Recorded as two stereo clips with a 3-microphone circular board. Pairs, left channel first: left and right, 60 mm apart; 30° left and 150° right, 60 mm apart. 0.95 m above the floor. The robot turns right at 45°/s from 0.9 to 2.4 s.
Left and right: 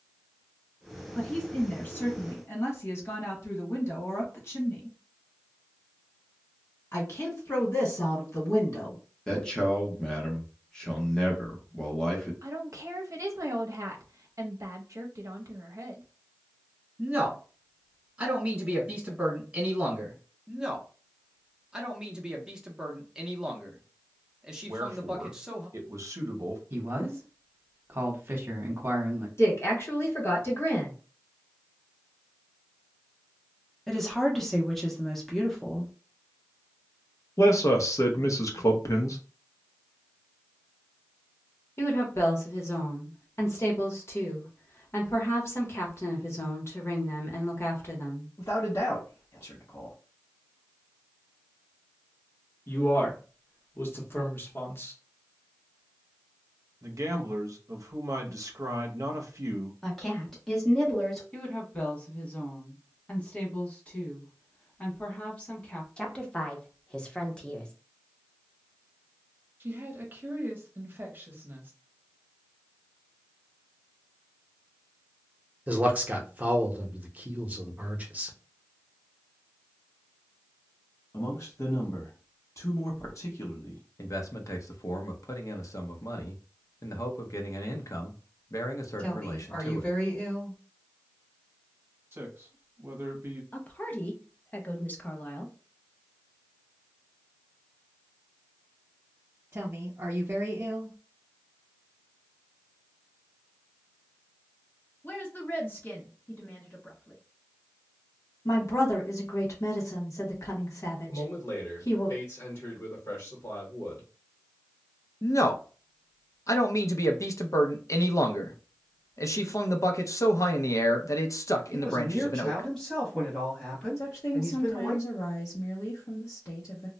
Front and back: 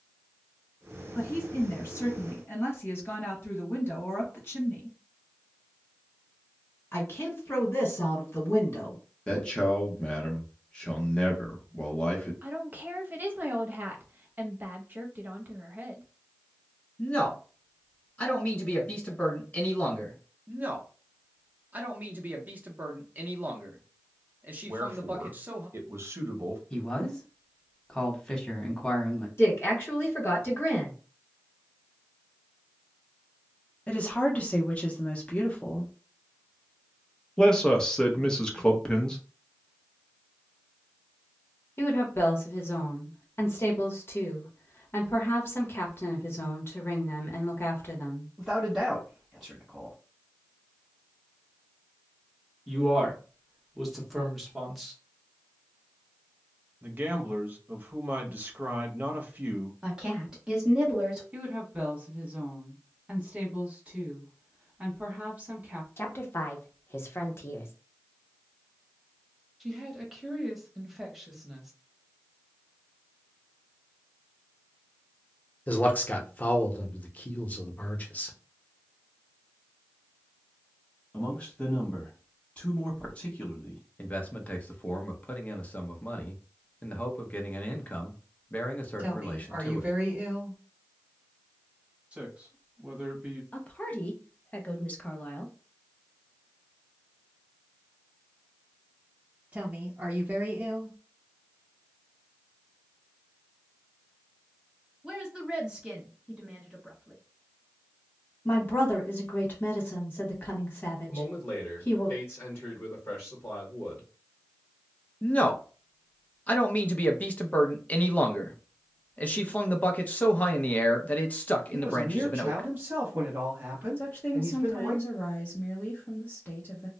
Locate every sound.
1.1 s a woman speaking: 10° left, 1.4 m; by 5.0 s 65° left, 1.4 m
6.9 s a woman speaking: 60° left, 1.3 m
9.3 s a man speaking: 40° left, 0.8 m
12.4 s a woman speaking: 95° right, 0.7 m
17.0 s a man speaking: 20° right, 1.1 m
20.5 s a man speaking: 155° right, 0.7 m
24.7 s a man speaking: 110° right, 0.7 m
26.7 s a man speaking: 50° right, 0.8 m
29.4 s a woman speaking: 65° left, 1.3 m
33.9 s a woman speaking: 10° left, 0.6 m
37.4 s a man speaking: 105° left, 0.6 m
41.8 s a woman speaking: 65° left, 0.9 m
48.4 s a man speaking: 130° left, 0.7 m
52.7 s a man speaking: 120° left, 1.0 m
56.8 s a man speaking: 95° right, 0.7 m
59.8 s a woman speaking: 165° left, 0.8 m
61.3 s a woman speaking: 155° left, 1.3 m
66.0 s a woman speaking: 20° left, 0.6 m
69.6 s a woman speaking: 65° right, 0.8 m
75.7 s a man speaking: 30° right, 0.7 m
81.1 s a man speaking: 90° left, 0.7 m
84.0 s a man speaking: 90° left, 0.6 m
89.0 s a woman speaking: 145° left, 1.1 m
92.1 s a man speaking: 90° right, 0.9 m
93.5 s a woman speaking: 65° left, 0.6 m
99.5 s a woman speaking: 100° right, 0.5 m
105.0 s a woman speaking: 140° left, 1.3 m
108.5 s a woman speaking: 80° left, 1.2 m
111.1 s a man speaking: 75° left, 1.0 m
115.2 s a man speaking: 90° left, 0.5 m
121.7 s a man speaking: 165° left, 1.2 m
124.0 s a woman speaking: 85° left, 0.6 m